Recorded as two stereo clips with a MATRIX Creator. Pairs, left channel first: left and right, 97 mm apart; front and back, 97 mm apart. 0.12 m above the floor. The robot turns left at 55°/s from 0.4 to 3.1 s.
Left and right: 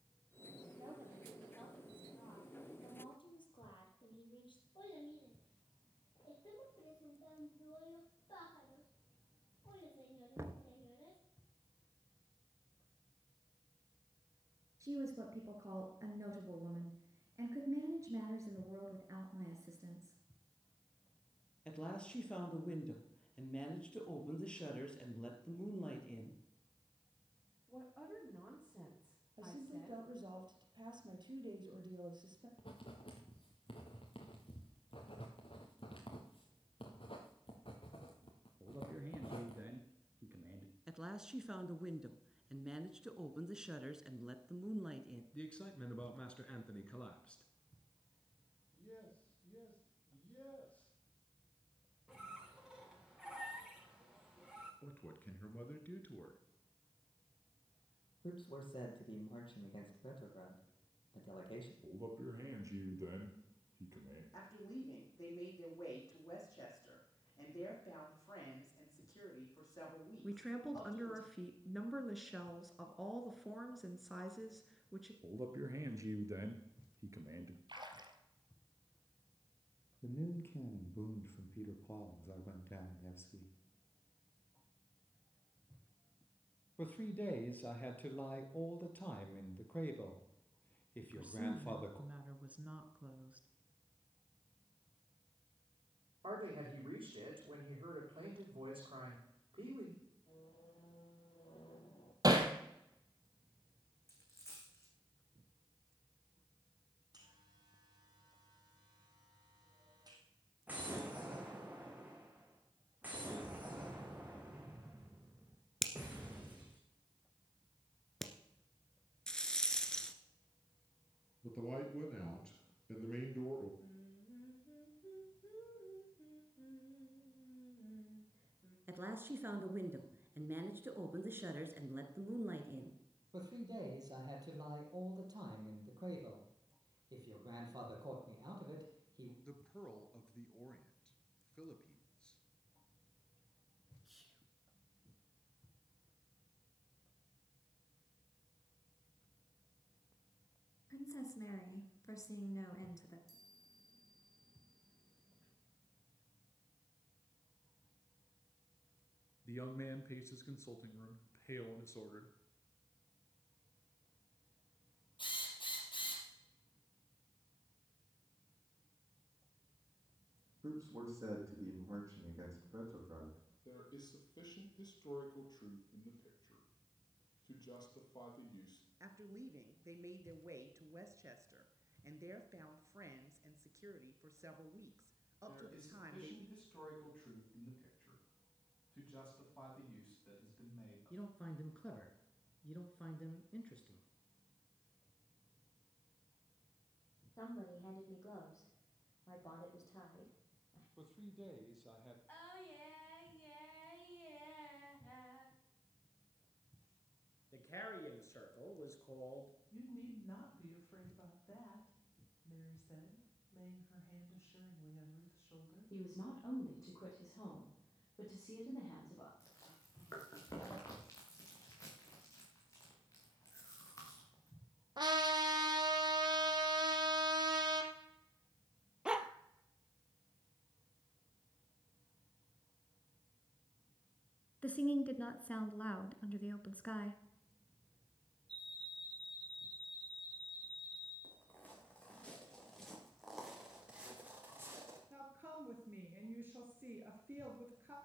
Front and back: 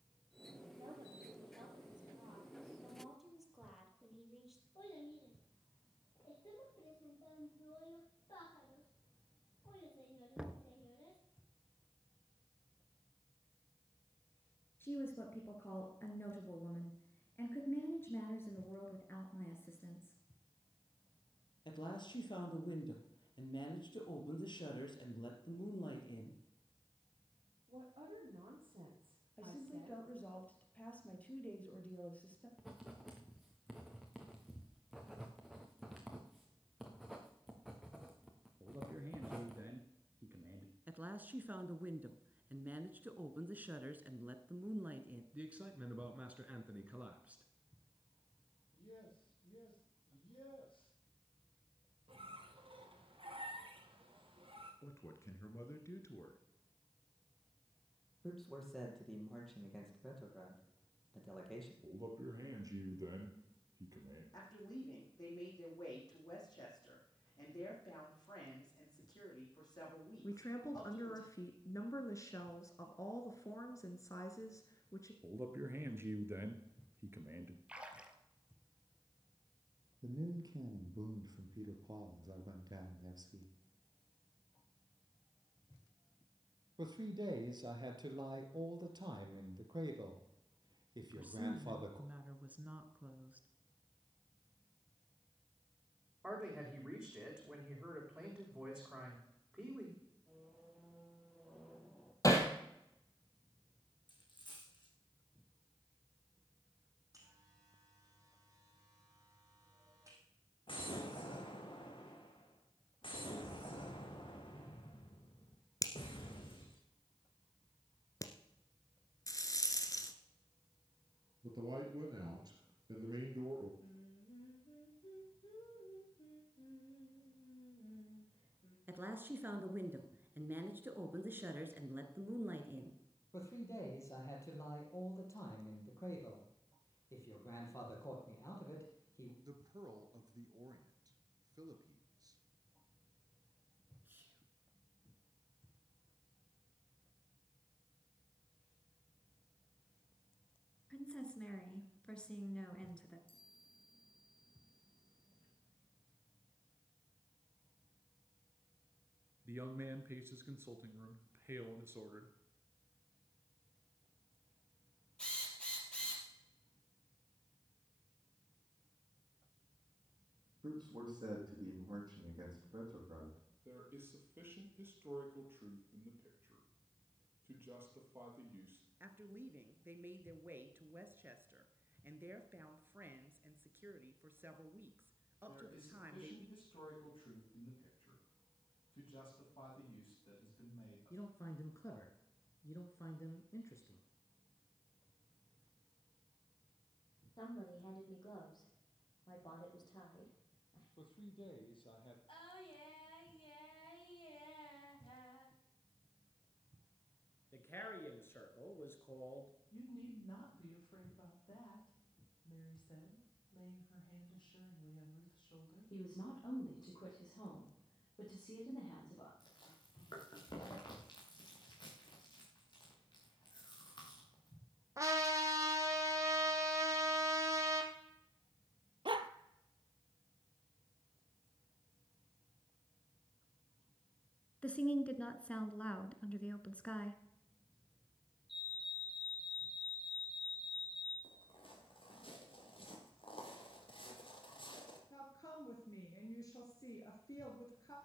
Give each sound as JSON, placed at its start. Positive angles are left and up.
{"t": 0.8, "sound": "a woman speaking", "azimuth_deg": -140, "distance_m": 3.5}
{"t": 4.8, "sound": "a child speaking", "azimuth_deg": 45, "distance_m": 6.5}
{"t": 10.4, "sound": "knocking", "azimuth_deg": -100, "distance_m": 0.9}
{"t": 14.8, "sound": "a woman speaking", "azimuth_deg": -55, "distance_m": 1.8}
{"t": 21.6, "sound": "a woman speaking", "azimuth_deg": 10, "distance_m": 3.0}
{"t": 27.7, "sound": "a woman speaking", "azimuth_deg": 180, "distance_m": 4.0}
{"t": 29.4, "sound": "a woman speaking", "azimuth_deg": -70, "distance_m": 3.0}
{"t": 32.6, "sound": "writing", "azimuth_deg": 90, "distance_m": 2.5}
{"t": 38.6, "sound": "a man speaking", "azimuth_deg": -140, "distance_m": 1.5}
{"t": 40.9, "sound": "a woman speaking", "azimuth_deg": -160, "distance_m": 1.1}
{"t": 45.3, "sound": "a man speaking", "azimuth_deg": 140, "distance_m": 1.2}
{"t": 48.7, "sound": "a man speaking", "azimuth_deg": 15, "distance_m": 6.0}
{"t": 52.1, "sound": "a squeak", "azimuth_deg": -175, "distance_m": 4.0}
{"t": 54.8, "sound": "a man speaking", "azimuth_deg": 30, "distance_m": 1.7}
{"t": 58.2, "sound": "a man speaking", "azimuth_deg": 85, "distance_m": 4.0}
{"t": 61.8, "sound": "a man speaking", "azimuth_deg": -140, "distance_m": 3.0}
{"t": 64.3, "sound": "a woman speaking", "azimuth_deg": 40, "distance_m": 7.0}
{"t": 70.2, "sound": "a woman speaking", "azimuth_deg": 0, "distance_m": 1.3}
{"t": 75.2, "sound": "a man speaking", "azimuth_deg": -125, "distance_m": 1.7}
{"t": 77.7, "sound": "a splash", "azimuth_deg": -105, "distance_m": 1.3}
{"t": 80.0, "sound": "a man speaking", "azimuth_deg": 150, "distance_m": 2.0}
{"t": 86.8, "sound": "a man speaking", "azimuth_deg": 160, "distance_m": 2.0}
{"t": 91.0, "sound": "a woman speaking", "azimuth_deg": -140, "distance_m": 1.3}
{"t": 96.2, "sound": "a man speaking", "azimuth_deg": -100, "distance_m": 6.0}
{"t": 100.3, "sound": "a squeak", "azimuth_deg": 85, "distance_m": 1.8}
{"t": 102.2, "sound": "hammering", "azimuth_deg": -50, "distance_m": 2.0}
{"t": 104.1, "sound": "a dropped coin", "azimuth_deg": 30, "distance_m": 4.0}
{"t": 107.1, "sound": "a buzzer", "azimuth_deg": -130, "distance_m": 3.5}
{"t": 110.7, "sound": "an explosion", "azimuth_deg": -20, "distance_m": 2.5}
{"t": 115.8, "sound": "a finger snap", "azimuth_deg": 0, "distance_m": 1.2}
{"t": 119.3, "sound": "a rattle", "azimuth_deg": 10, "distance_m": 1.1}
{"t": 121.4, "sound": "a man speaking", "azimuth_deg": 165, "distance_m": 2.5}
{"t": 123.8, "sound": "singing", "azimuth_deg": 30, "distance_m": 4.0}
{"t": 128.9, "sound": "a woman speaking", "azimuth_deg": -135, "distance_m": 1.7}
{"t": 133.3, "sound": "a man speaking", "azimuth_deg": -55, "distance_m": 4.0}
{"t": 139.4, "sound": "a man speaking", "azimuth_deg": 165, "distance_m": 1.5}
{"t": 144.1, "sound": "whispering", "azimuth_deg": 180, "distance_m": 1.7}
{"t": 150.9, "sound": "a woman speaking", "azimuth_deg": 75, "distance_m": 2.0}
{"t": 153.3, "sound": "a chime", "azimuth_deg": 0, "distance_m": 6.5}
{"t": 159.4, "sound": "a man speaking", "azimuth_deg": 130, "distance_m": 1.6}
{"t": 165.2, "sound": "a drill", "azimuth_deg": 80, "distance_m": 3.5}
{"t": 170.6, "sound": "a man speaking", "azimuth_deg": -145, "distance_m": 4.0}
{"t": 173.7, "sound": "a man speaking", "azimuth_deg": 120, "distance_m": 3.5}
{"t": 179.0, "sound": "a woman speaking", "azimuth_deg": -125, "distance_m": 1.4}
{"t": 185.5, "sound": "a man speaking", "azimuth_deg": 15, "distance_m": 8.0}
{"t": 191.1, "sound": "a man speaking", "azimuth_deg": 20, "distance_m": 1.6}
{"t": 197.4, "sound": "a woman speaking", "azimuth_deg": 35, "distance_m": 5.5}
{"t": 201.0, "sound": "a man speaking", "azimuth_deg": -5, "distance_m": 2.5}
{"t": 202.3, "sound": "singing", "azimuth_deg": 20, "distance_m": 7.5}
{"t": 207.5, "sound": "a man speaking", "azimuth_deg": 50, "distance_m": 2.0}
{"t": 209.7, "sound": "a woman speaking", "azimuth_deg": 30, "distance_m": 6.0}
{"t": 215.9, "sound": "a woman speaking", "azimuth_deg": 40, "distance_m": 5.0}
{"t": 219.4, "sound": "chewing", "azimuth_deg": 35, "distance_m": 4.5}
{"t": 225.0, "sound": "a trumpet", "azimuth_deg": -125, "distance_m": 1.7}
{"t": 229.1, "sound": "a dog barking", "azimuth_deg": -170, "distance_m": 0.7}
{"t": 234.6, "sound": "a woman speaking", "azimuth_deg": 50, "distance_m": 1.1}
{"t": 238.5, "sound": "a fire alarm", "azimuth_deg": 10, "distance_m": 8.5}
{"t": 241.2, "sound": "footsteps", "azimuth_deg": 20, "distance_m": 6.0}
{"t": 245.1, "sound": "a woman speaking", "azimuth_deg": -30, "distance_m": 1.9}